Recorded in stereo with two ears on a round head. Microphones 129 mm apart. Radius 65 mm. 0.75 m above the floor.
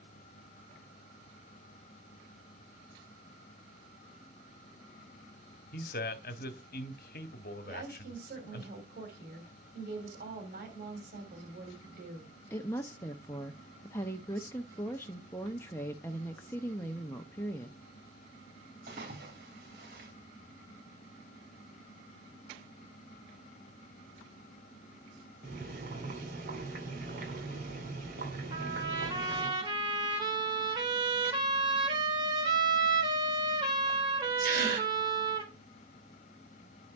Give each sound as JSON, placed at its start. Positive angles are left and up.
{"t": 5.7, "sound": "a man speaking", "side_deg": 65, "distance_m": 1.1}
{"t": 7.7, "sound": "a woman speaking", "side_deg": -65, "distance_m": 3.0}
{"t": 12.5, "sound": "a woman speaking", "side_deg": 15, "distance_m": 0.6}
{"t": 18.9, "sound": "a splash", "side_deg": -75, "distance_m": 4.5}
{"t": 25.4, "sound": "boiling", "side_deg": -60, "distance_m": 2.0}
{"t": 28.5, "sound": "a trumpet", "side_deg": -35, "distance_m": 3.5}
{"t": 34.4, "sound": "a gasp", "side_deg": -70, "distance_m": 2.0}